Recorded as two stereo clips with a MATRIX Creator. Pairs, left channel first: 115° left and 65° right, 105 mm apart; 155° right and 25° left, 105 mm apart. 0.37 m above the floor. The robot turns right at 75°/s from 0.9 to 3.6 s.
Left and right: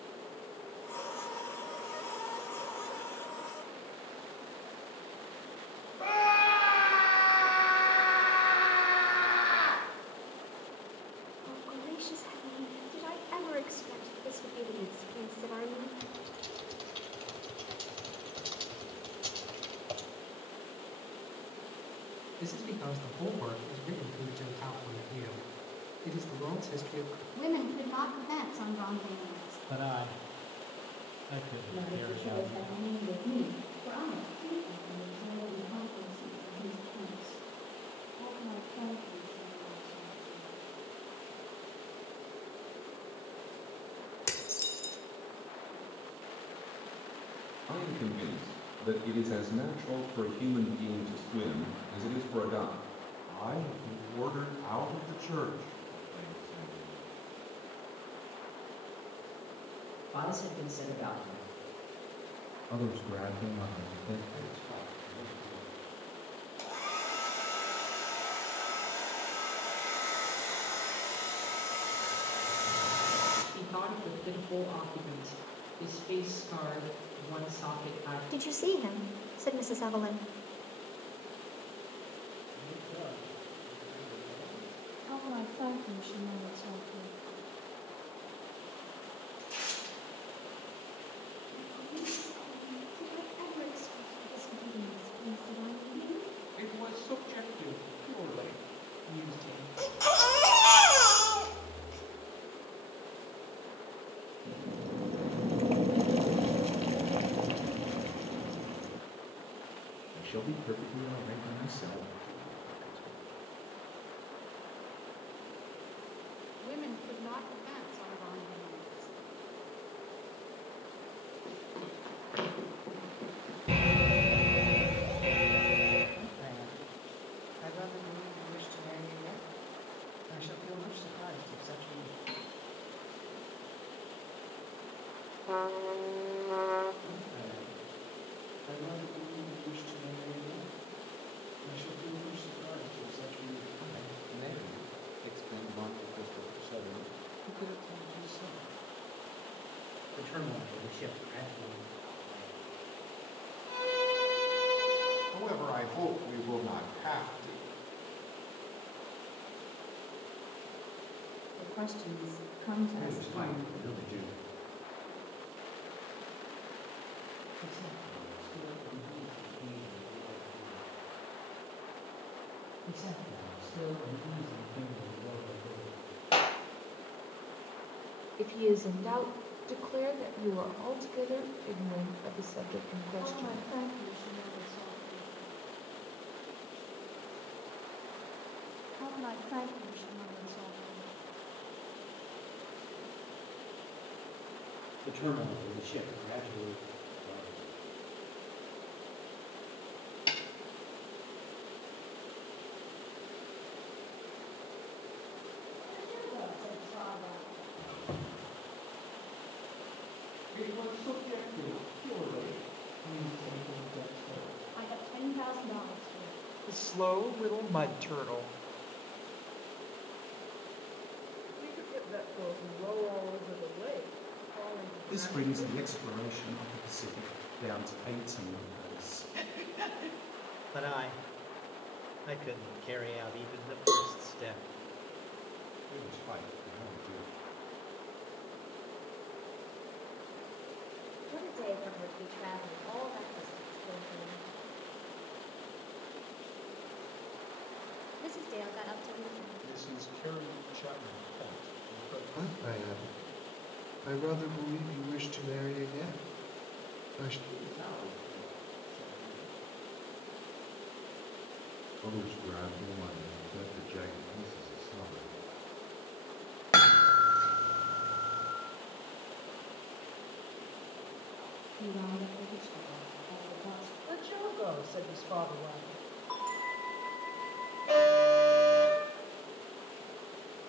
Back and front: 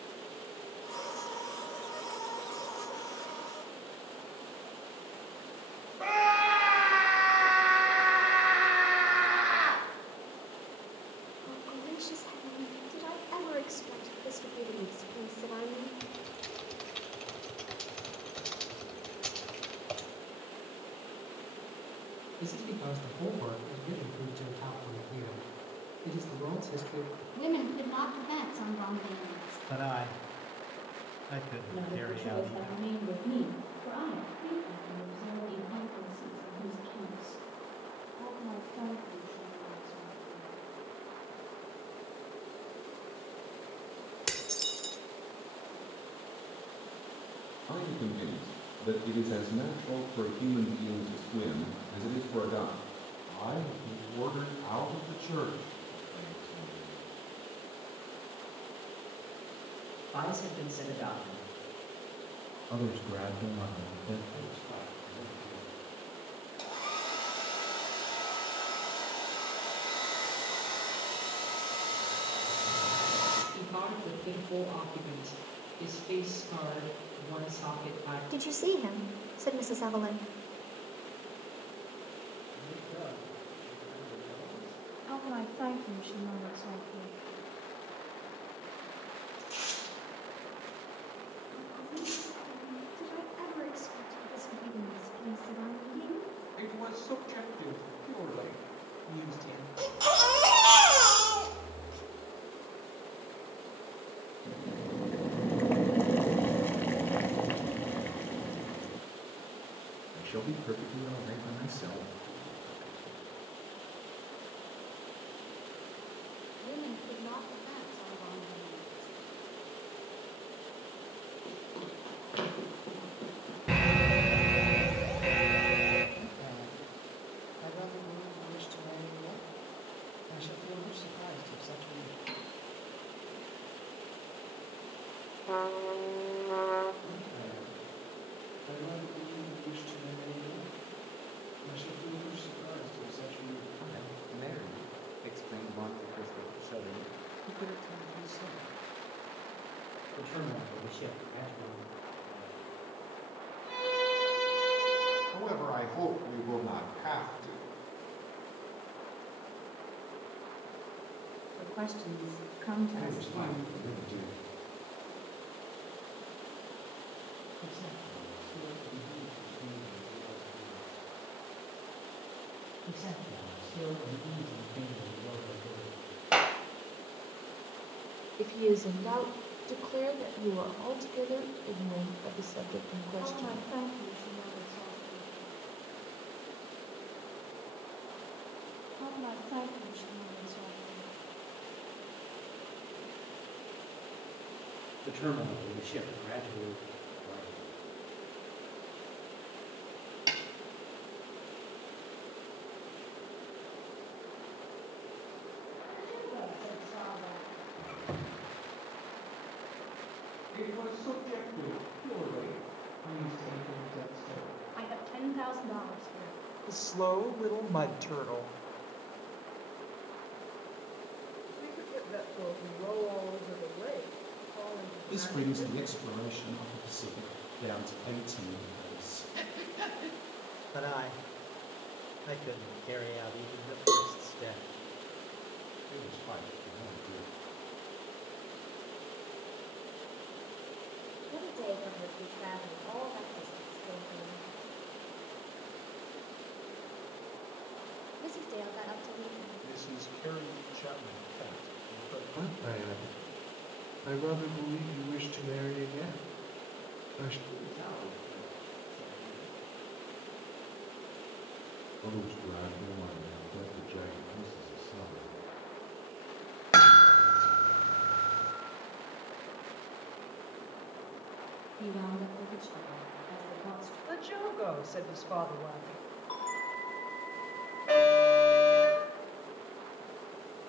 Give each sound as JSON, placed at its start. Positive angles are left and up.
{"t": 6.0, "sound": "a scream", "azimuth_deg": 105, "distance_m": 1.7}
{"t": 11.4, "sound": "a woman speaking", "azimuth_deg": 180, "distance_m": 1.4}
{"t": 16.0, "sound": "typing on a keyboard", "azimuth_deg": -75, "distance_m": 1.3}
{"t": 22.4, "sound": "a man speaking", "azimuth_deg": 25, "distance_m": 2.5}
{"t": 27.4, "sound": "a woman speaking", "azimuth_deg": 170, "distance_m": 2.5}
{"t": 29.7, "sound": "a man speaking", "azimuth_deg": -85, "distance_m": 2.5}
{"t": 31.7, "sound": "a woman speaking", "azimuth_deg": 160, "distance_m": 6.0}
{"t": 38.2, "sound": "a woman speaking", "azimuth_deg": 90, "distance_m": 2.5}
{"t": 44.3, "sound": "dishes clattering", "azimuth_deg": 120, "distance_m": 0.7}
{"t": 47.7, "sound": "a man speaking", "azimuth_deg": -165, "distance_m": 2.0}
{"t": 53.3, "sound": "a man speaking", "azimuth_deg": 170, "distance_m": 3.5}
{"t": 60.1, "sound": "a man speaking", "azimuth_deg": 125, "distance_m": 7.5}
{"t": 62.7, "sound": "a man speaking", "azimuth_deg": 90, "distance_m": 1.9}
{"t": 64.3, "sound": "a man speaking", "azimuth_deg": 160, "distance_m": 7.0}
{"t": 66.6, "sound": "a hair dryer", "azimuth_deg": 175, "distance_m": 2.0}
{"t": 73.5, "sound": "a woman speaking", "azimuth_deg": 60, "distance_m": 4.0}
{"t": 78.3, "sound": "a woman speaking", "azimuth_deg": 65, "distance_m": 1.0}
{"t": 82.5, "sound": "a man speaking", "azimuth_deg": 130, "distance_m": 7.0}
{"t": 85.1, "sound": "a woman speaking", "azimuth_deg": -50, "distance_m": 2.0}
{"t": 89.4, "sound": "tearing paper", "azimuth_deg": -170, "distance_m": 4.5}
{"t": 91.5, "sound": "a woman speaking", "azimuth_deg": 110, "distance_m": 5.0}
{"t": 96.6, "sound": "a woman speaking", "azimuth_deg": 150, "distance_m": 2.5}
{"t": 99.8, "sound": "a baby crying", "azimuth_deg": 55, "distance_m": 1.7}
{"t": 104.5, "sound": "boiling", "azimuth_deg": -90, "distance_m": 0.5}
{"t": 110.2, "sound": "a man speaking", "azimuth_deg": 90, "distance_m": 3.5}
{"t": 116.6, "sound": "a woman speaking", "azimuth_deg": -165, "distance_m": 1.5}
{"t": 121.5, "sound": "running footsteps", "azimuth_deg": 165, "distance_m": 5.0}
{"t": 123.7, "sound": "an alarm", "azimuth_deg": -65, "distance_m": 1.6}
{"t": 126.2, "sound": "a man speaking", "azimuth_deg": -175, "distance_m": 2.0}
{"t": 132.3, "sound": "a piano", "azimuth_deg": 115, "distance_m": 2.5}
{"t": 135.5, "sound": "a trumpet", "azimuth_deg": -120, "distance_m": 0.5}
{"t": 137.0, "sound": "a man speaking", "azimuth_deg": -175, "distance_m": 7.5}
{"t": 143.8, "sound": "a man speaking", "azimuth_deg": -35, "distance_m": 1.9}
{"t": 150.2, "sound": "a man speaking", "azimuth_deg": 180, "distance_m": 6.0}
{"t": 153.7, "sound": "a violin", "azimuth_deg": 170, "distance_m": 4.0}
{"t": 155.3, "sound": "a man speaking", "azimuth_deg": 160, "distance_m": 3.0}
{"t": 161.6, "sound": "a woman speaking", "azimuth_deg": 95, "distance_m": 2.5}
{"t": 163.0, "sound": "a man speaking", "azimuth_deg": 180, "distance_m": 5.0}
{"t": 167.6, "sound": "a man speaking", "azimuth_deg": 130, "distance_m": 4.0}
{"t": 172.9, "sound": "a man speaking", "azimuth_deg": 125, "distance_m": 3.0}
{"t": 176.3, "sound": "a clap", "azimuth_deg": 100, "distance_m": 1.3}
{"t": 178.4, "sound": "a woman speaking", "azimuth_deg": -10, "distance_m": 1.0}
{"t": 183.2, "sound": "a woman speaking", "azimuth_deg": 140, "distance_m": 1.1}
{"t": 189.0, "sound": "a woman speaking", "azimuth_deg": 5, "distance_m": 2.0}
{"t": 195.0, "sound": "a man speaking", "azimuth_deg": 120, "distance_m": 6.0}
{"t": 200.3, "sound": "a snare drum", "azimuth_deg": 75, "distance_m": 1.5}
{"t": 205.9, "sound": "a woman speaking", "azimuth_deg": 145, "distance_m": 7.5}
{"t": 207.8, "sound": "a squeak", "azimuth_deg": 100, "distance_m": 1.0}
{"t": 210.5, "sound": "a woman speaking", "azimuth_deg": 150, "distance_m": 3.0}
{"t": 214.8, "sound": "a woman speaking", "azimuth_deg": 105, "distance_m": 1.5}
{"t": 216.7, "sound": "a woman speaking", "azimuth_deg": -175, "distance_m": 0.9}
{"t": 221.5, "sound": "a woman speaking", "azimuth_deg": -115, "distance_m": 1.1}
{"t": 225.1, "sound": "a man speaking", "azimuth_deg": 175, "distance_m": 3.0}
{"t": 229.3, "sound": "breathing", "azimuth_deg": -10, "distance_m": 1.9}
{"t": 230.7, "sound": "a man speaking", "azimuth_deg": -165, "distance_m": 0.9}
{"t": 233.9, "sound": "a cowbell", "azimuth_deg": -20, "distance_m": 0.6}
{"t": 235.9, "sound": "a man speaking", "azimuth_deg": -125, "distance_m": 2.5}
{"t": 241.3, "sound": "a woman speaking", "azimuth_deg": 45, "distance_m": 1.3}
{"t": 248.2, "sound": "a woman speaking", "azimuth_deg": 15, "distance_m": 1.3}
{"t": 249.6, "sound": "a man speaking", "azimuth_deg": 155, "distance_m": 1.4}
{"t": 252.3, "sound": "a man speaking", "azimuth_deg": 40, "distance_m": 1.2}
{"t": 257.5, "sound": "a woman speaking", "azimuth_deg": 165, "distance_m": 5.5}
{"t": 262.0, "sound": "a man speaking", "azimuth_deg": -150, "distance_m": 3.5}
{"t": 266.7, "sound": "a chime", "azimuth_deg": 160, "distance_m": 1.8}
{"t": 271.8, "sound": "a woman speaking", "azimuth_deg": 125, "distance_m": 7.5}
{"t": 274.1, "sound": "a woman speaking", "azimuth_deg": -65, "distance_m": 1.8}
{"t": 276.3, "sound": "a bell", "azimuth_deg": -140, "distance_m": 1.7}
{"t": 277.9, "sound": "an alarm", "azimuth_deg": 130, "distance_m": 8.0}